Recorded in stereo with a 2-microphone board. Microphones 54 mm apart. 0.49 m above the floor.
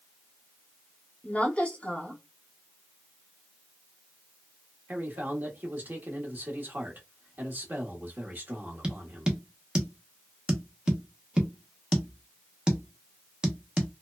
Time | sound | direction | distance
1.2 | a woman speaking | 25° left (ahead or behind) | 0.7 m
4.9 | a man speaking | 40° right (ahead or behind) | 1.0 m
8.8 | tapping | 15° right (ahead or behind) | 0.7 m